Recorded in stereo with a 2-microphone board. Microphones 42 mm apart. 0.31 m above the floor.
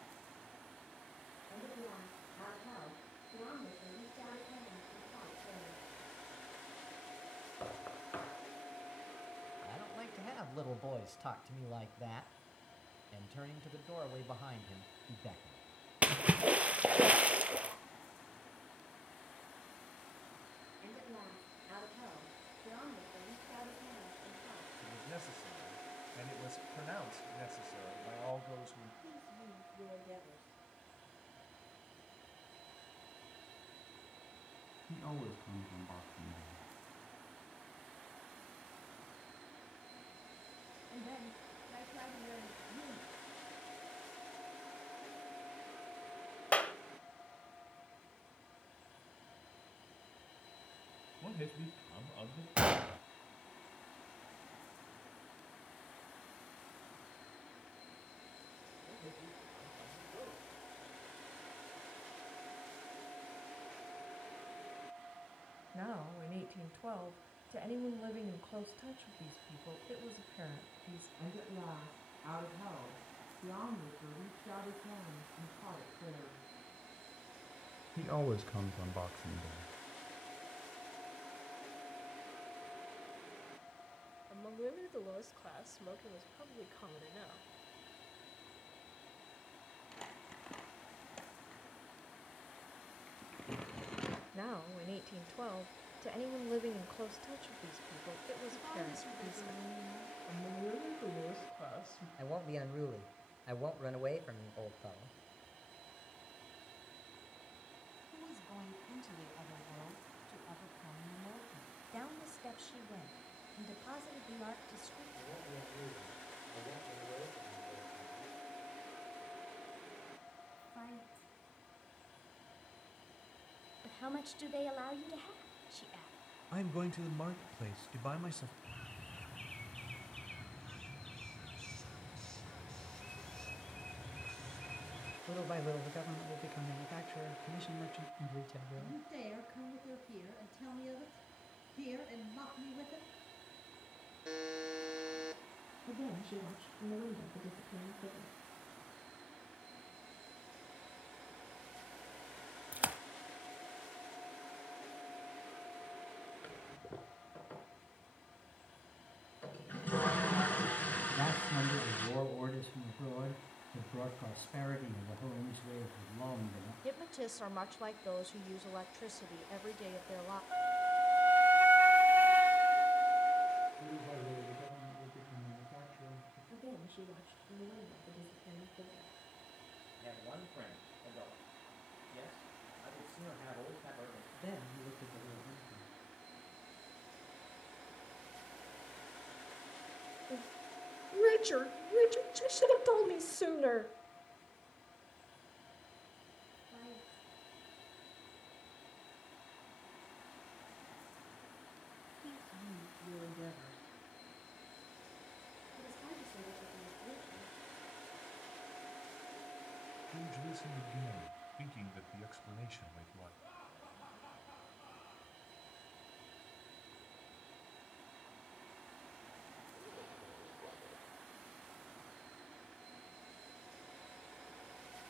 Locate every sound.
1.5 s a woman speaking: 60° left (ahead or behind), 8 m
7.6 s knocking: 60° left (ahead or behind), 3 m
9.6 s a man speaking: centre (ahead or behind), 1.2 m
16.0 s a splash: 35° right (ahead or behind), 1.3 m
20.8 s a woman speaking: 60° right (ahead or behind), 7 m
24.8 s a man speaking: 20° right (ahead or behind), 1.8 m
29.0 s a woman speaking: 80° right, 6 m
34.9 s a man speaking: 55° left (ahead or behind), 2.5 m
40.9 s a woman speaking: 50° right (ahead or behind), 2 m
46.5 s a clap: 35° left (ahead or behind), 1.3 m
51.2 s a man speaking: 50° left (ahead or behind), 2 m
52.6 s a gunshot: 30° right (ahead or behind), 0.7 m
58.9 s a man speaking: 80° right, 7.5 m
65.7 s a woman speaking: 50° right (ahead or behind), 1.8 m
71.2 s a woman speaking: 70° right (ahead or behind), 3.5 m
78.0 s a man speaking: 20° right (ahead or behind), 1.0 m
84.3 s a woman speaking: 5° left (ahead or behind), 1.0 m
89.9 s crumpling: 20° left (ahead or behind), 2.5 m
94.3 s a woman speaking: 20° right (ahead or behind), 0.9 m
98.5 s a woman speaking: 10° right (ahead or behind), 2.5 m
100.3 s a woman speaking: 30° left (ahead or behind), 1.6 m
102.2 s a man speaking: 15° right (ahead or behind), 1.1 m
108.1 s a woman speaking: 10° right (ahead or behind), 2.5 m
111.9 s a woman speaking: 15° right (ahead or behind), 1.9 m
115.2 s a man speaking: 80° left, 10 m
120.6 s a woman speaking: 55° left (ahead or behind), 3.5 m
123.8 s a woman speaking: centre (ahead or behind), 1.4 m
126.5 s a man speaking: 20° left (ahead or behind), 1.0 m
128.6 s a bird: 20° left (ahead or behind), 1.2 m
135.3 s a man speaking: 10° left (ahead or behind), 1.3 m
138.8 s a man speaking: 10° right (ahead or behind), 5 m
144.2 s a buzzer: 20° right (ahead or behind), 1.8 m
145.9 s a woman speaking: 20° right (ahead or behind), 3 m
152.7 s a splash: 45° right (ahead or behind), 0.7 m
156.4 s a toilet flushing: 50° left (ahead or behind), 3 m
161.1 s a man speaking: 45° left (ahead or behind), 2.5 m
166.8 s a woman speaking: centre (ahead or behind), 0.9 m
170.5 s a flute: 55° right (ahead or behind), 0.7 m
173.8 s a man speaking: 40° right (ahead or behind), 5.5 m
176.5 s a woman speaking: 50° right (ahead or behind), 5.5 m
180.0 s a man speaking: 75° right (ahead or behind), 9 m
184.3 s a man speaking: 20° left (ahead or behind), 4.5 m
190.3 s a woman speaking: 5° left (ahead or behind), 1.2 m
196.5 s a woman speaking: 60° right (ahead or behind), 7 m
202.2 s a woman speaking: 30° left (ahead or behind), 3 m
205.8 s a woman speaking: 20° left (ahead or behind), 5.5 m
210.1 s a man speaking: 5° right (ahead or behind), 1.6 m
213.4 s laughter: 50° left (ahead or behind), 9.5 m
219.7 s a zipper: 45° right (ahead or behind), 9 m